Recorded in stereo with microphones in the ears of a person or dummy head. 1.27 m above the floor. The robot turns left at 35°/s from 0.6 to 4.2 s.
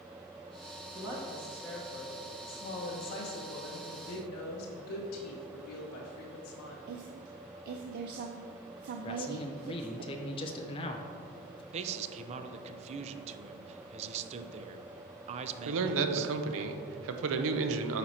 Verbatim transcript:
Life is therefore a small, incisive woman with a big nose and good teeth revealed by frequent smiles. Is, is there some, some Wrestling and reading take me just an hour. Faces came out of the confusion to him as he stood there. Eyes we learned that the company had put a new engine on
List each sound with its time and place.
0.9 s a woman speaking: 160° right, 1.0 m; by 6.8 s 90° left, 1.0 m
6.9 s a woman speaking: 55° right (ahead or behind), 0.5 m
9.0 s a man speaking: 30° left (ahead or behind), 0.6 m
11.7 s a man speaking: 35° right (ahead or behind), 0.5 m
15.7 s a man speaking: 75° right (ahead or behind), 0.8 m